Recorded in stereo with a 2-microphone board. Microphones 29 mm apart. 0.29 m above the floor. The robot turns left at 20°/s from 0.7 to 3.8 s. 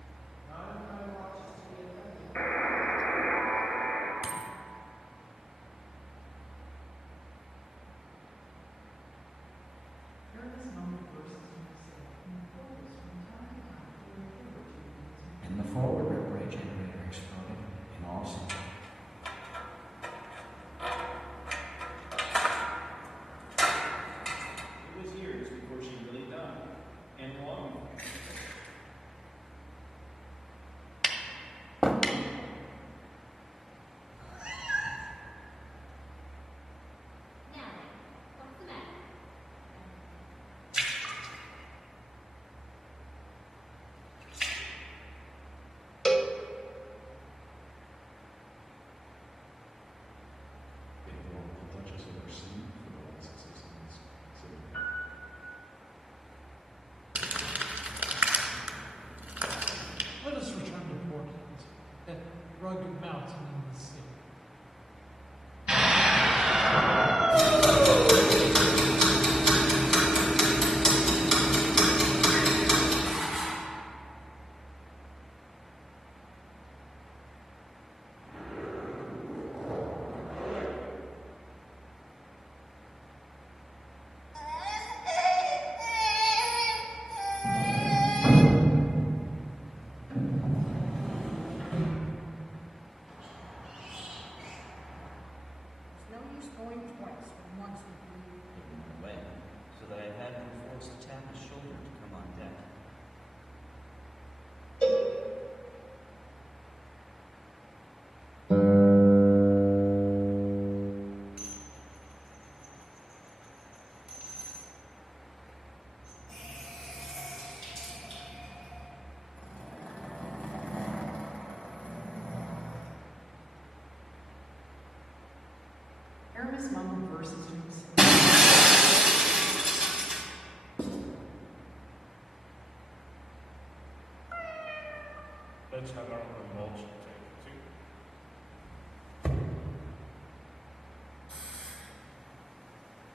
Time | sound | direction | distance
0.4 | a woman speaking | 125° left | 2.5 m
2.4 | a buzzer | 70° left (ahead or behind) | 1.4 m
4.2 | a dropped coin | 40° right (ahead or behind) | 0.7 m
10.3 | a woman speaking | 65° left (ahead or behind) | 3 m
15.4 | a man speaking | 35° right (ahead or behind) | 1.6 m
18.5 | scissors | 10° left (ahead or behind) | 0.7 m
24.8 | a man speaking | 35° left (ahead or behind) | 3.5 m
27.9 | crushing | 55° left (ahead or behind) | 1.3 m
31.0 | tapping | 20° left (ahead or behind) | 0.6 m
34.1 | a cat meowing | 35° right (ahead or behind) | 0.6 m
37.5 | a woman speaking | 35° left (ahead or behind) | 2.5 m
40.7 | a splash | 15° right (ahead or behind) | 1.5 m
46.0 | a cowbell | 15° left (ahead or behind) | 0.5 m
51.0 | a man speaking | 45° left (ahead or behind) | 2.5 m
54.7 | a piano | 60° left (ahead or behind) | 1.8 m
57.1 | crumpling | 80° right | 0.9 m
60.2 | a man speaking | 25° right (ahead or behind) | 1.0 m
65.7 | a scream | 20° right (ahead or behind) | 1.7 m
67.3 | ticking | 15° left (ahead or behind) | 2.5 m
73.0 | dishes clattering | 20° right (ahead or behind) | 2.5 m
78.2 | a zipper | centre (ahead or behind) | 2 m
84.3 | a baby crying | 20° left (ahead or behind) | 0.8 m
87.4 | a sliding door | 20° left (ahead or behind) | 2 m
93.1 | a squeak | 15° right (ahead or behind) | 2.5 m
95.9 | a woman speaking | 25° right (ahead or behind) | 0.9 m
98.5 | a man speaking | 25° left (ahead or behind) | 0.9 m
104.8 | a cowbell | 40° left (ahead or behind) | 1.3 m
108.5 | a guitar | 40° right (ahead or behind) | 1.3 m
111.4 | dishes clattering | 35° right (ahead or behind) | 2 m
116.3 | a running tap | 15° left (ahead or behind) | 2.5 m
119.4 | a zipper | 55° left (ahead or behind) | 1.5 m
126.3 | a woman speaking | 55° left (ahead or behind) | 1.5 m
128.0 | breaking glass | 30° right (ahead or behind) | 1.2 m
130.8 | writing | 55° left (ahead or behind) | 1.6 m
134.3 | a cat meowing | 20° left (ahead or behind) | 0.7 m
135.7 | hammering | 25° left (ahead or behind) | 0.9 m
141.3 | a hiss | 30° left (ahead or behind) | 2.5 m